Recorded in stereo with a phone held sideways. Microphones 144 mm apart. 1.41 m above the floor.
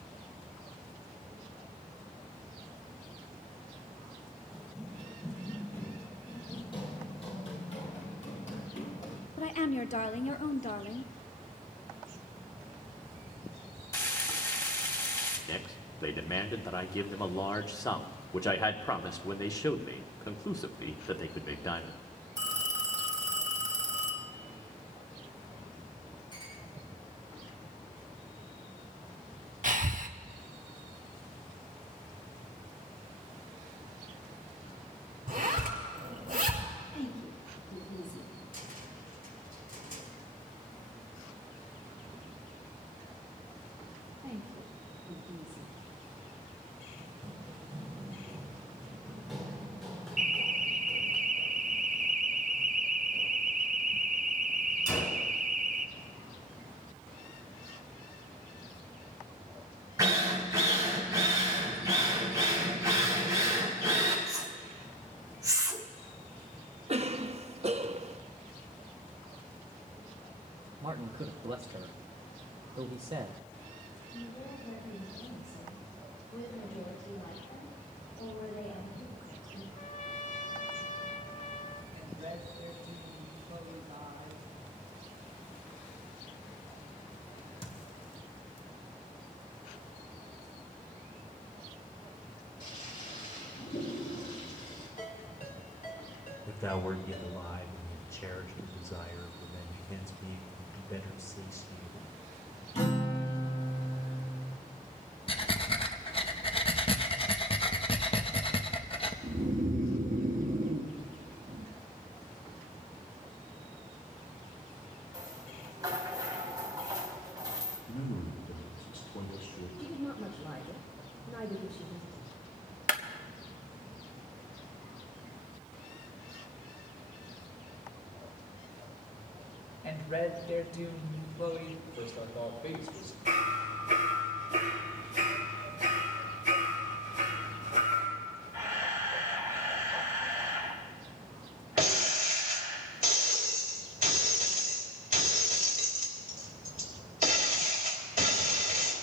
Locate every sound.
4.5 s running footsteps: 10° right (ahead or behind), 1.8 m; by 9.3 s 60° left (ahead or behind), 3 m
9.4 s a woman speaking: 55° left (ahead or behind), 0.6 m
13.9 s frying: 25° left (ahead or behind), 2 m
15.5 s a man speaking: 25° left (ahead or behind), 0.9 m
22.4 s a phone ringing: 25° right (ahead or behind), 1.0 m
26.3 s a clink: 35° left (ahead or behind), 6.5 m
29.6 s breathing: 65° right (ahead or behind), 0.8 m
35.3 s a zipper: 70° right (ahead or behind), 6.5 m
36.9 s a woman speaking: 65° left (ahead or behind), 5 m
38.5 s a cupboard door: 75° right (ahead or behind), 4 m
44.2 s a woman speaking: 25° right (ahead or behind), 1.8 m
47.0 s running footsteps: 20° right (ahead or behind), 4.5 m; by 51.2 s 10° left (ahead or behind), 4.5 m
50.2 s an alarm: 60° right (ahead or behind), 0.5 m
54.9 s a gunshot: 30° left (ahead or behind), 2.5 m
60.0 s a drill: 25° right (ahead or behind), 5 m
64.3 s a whoosh: 25° right (ahead or behind), 1.2 m
66.9 s a cough: 45° right (ahead or behind), 0.6 m
70.8 s a man speaking: 45° right (ahead or behind), 0.8 m
74.1 s a woman speaking: 65° left (ahead or behind), 3.5 m
79.7 s a trumpet: 65° left (ahead or behind), 1.0 m
81.9 s a woman speaking: 45° right (ahead or behind), 4.5 m
87.4 s a crack: 40° left (ahead or behind), 1.8 m
92.6 s a toilet flushing: 75° left (ahead or behind), 9 m
95.0 s a ringtone: 65° left (ahead or behind), 3.5 m
96.5 s a man speaking: 20° left (ahead or behind), 1.6 m
102.8 s a guitar: 55° left (ahead or behind), 2.5 m
105.3 s breathing: 40° left (ahead or behind), 0.8 m
109.2 s snoring: 70° right (ahead or behind), 1.0 m
115.1 s a rattle: 30° right (ahead or behind), 3 m
117.9 s a man speaking: 75° left (ahead or behind), 4 m
119.8 s a woman speaking: 5° left (ahead or behind), 2.0 m
122.9 s a clap: 65° left (ahead or behind), 0.9 m
129.8 s a woman speaking: 55° left (ahead or behind), 1.9 m
131.8 s a man speaking: 65° left (ahead or behind), 5 m
133.2 s hammering: 65° right (ahead or behind), 4 m
138.5 s a camera shutter: 20° right (ahead or behind), 3 m
141.8 s breaking glass: 70° right (ahead or behind), 3 m